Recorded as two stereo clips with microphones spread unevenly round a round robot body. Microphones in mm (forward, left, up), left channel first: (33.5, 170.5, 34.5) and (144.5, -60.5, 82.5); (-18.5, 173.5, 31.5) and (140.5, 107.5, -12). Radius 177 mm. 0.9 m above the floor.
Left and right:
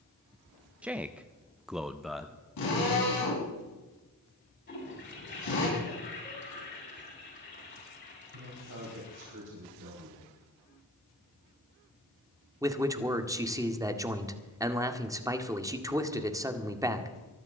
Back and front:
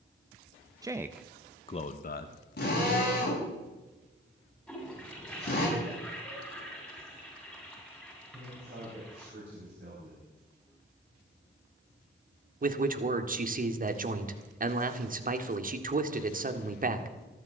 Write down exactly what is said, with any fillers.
Jake, glowed Bud. With which words she seized that joint, and laughing spitefully, she twisted it suddenly back.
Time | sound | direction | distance
0.8 | a man speaking | 30° left | 0.9 m
2.6 | a drill | 135° left | 8.5 m
4.7 | a toilet flushing | 75° left | 8 m
8.3 | a man speaking | 85° right | 4.5 m
12.6 | a man speaking | 15° left | 2.0 m